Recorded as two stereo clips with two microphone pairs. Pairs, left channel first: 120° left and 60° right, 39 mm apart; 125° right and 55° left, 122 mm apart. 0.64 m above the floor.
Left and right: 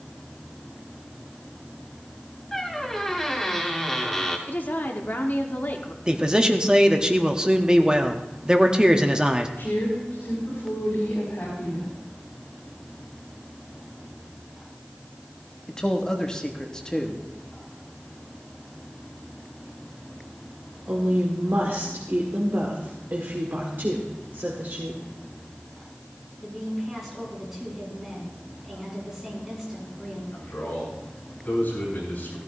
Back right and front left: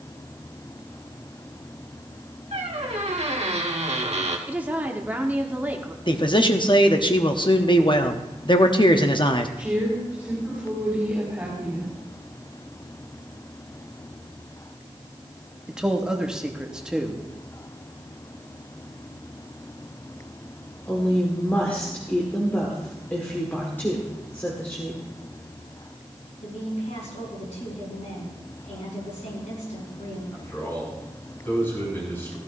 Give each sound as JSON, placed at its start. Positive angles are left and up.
{"t": 2.5, "sound": "a squeak", "azimuth_deg": 40, "distance_m": 1.2}
{"t": 4.5, "sound": "a woman speaking", "azimuth_deg": 130, "distance_m": 1.3}
{"t": 6.1, "sound": "a man speaking", "azimuth_deg": -120, "distance_m": 0.9}
{"t": 9.6, "sound": "a woman speaking", "azimuth_deg": 135, "distance_m": 5.0}
{"t": 15.7, "sound": "a man speaking", "azimuth_deg": 130, "distance_m": 1.1}
{"t": 20.9, "sound": "a woman speaking", "azimuth_deg": -55, "distance_m": 1.7}
{"t": 26.4, "sound": "a woman speaking", "azimuth_deg": -140, "distance_m": 5.5}
{"t": 30.3, "sound": "a man speaking", "azimuth_deg": 165, "distance_m": 7.0}